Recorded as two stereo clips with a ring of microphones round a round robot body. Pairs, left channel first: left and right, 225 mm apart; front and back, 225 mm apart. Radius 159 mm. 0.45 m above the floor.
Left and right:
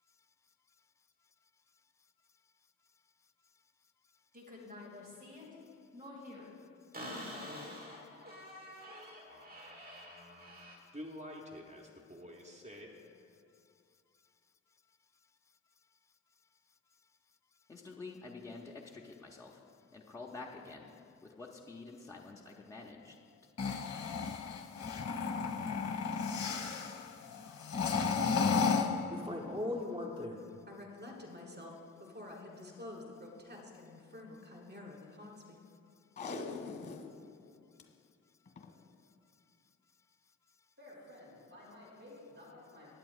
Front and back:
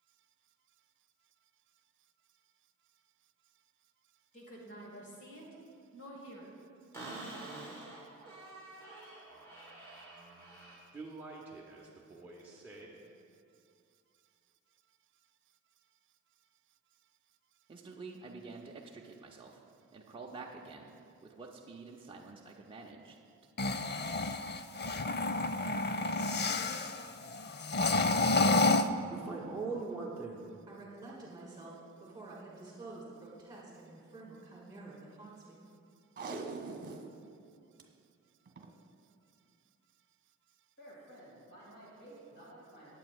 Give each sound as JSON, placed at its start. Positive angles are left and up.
{"t": 4.3, "sound": "a woman speaking", "azimuth_deg": -50, "distance_m": 1.4}
{"t": 6.9, "sound": "a cupboard door", "azimuth_deg": -75, "distance_m": 1.6}
{"t": 10.9, "sound": "a man speaking", "azimuth_deg": -105, "distance_m": 0.8}
{"t": 17.7, "sound": "a man speaking", "azimuth_deg": 150, "distance_m": 0.7}
{"t": 23.6, "sound": "snoring", "azimuth_deg": 50, "distance_m": 0.5}
{"t": 29.1, "sound": "a man speaking", "azimuth_deg": -115, "distance_m": 0.9}
{"t": 30.7, "sound": "a woman speaking", "azimuth_deg": -110, "distance_m": 1.6}
{"t": 36.2, "sound": "tape being pulled", "azimuth_deg": 135, "distance_m": 1.7}
{"t": 40.8, "sound": "a man speaking", "azimuth_deg": -40, "distance_m": 2.5}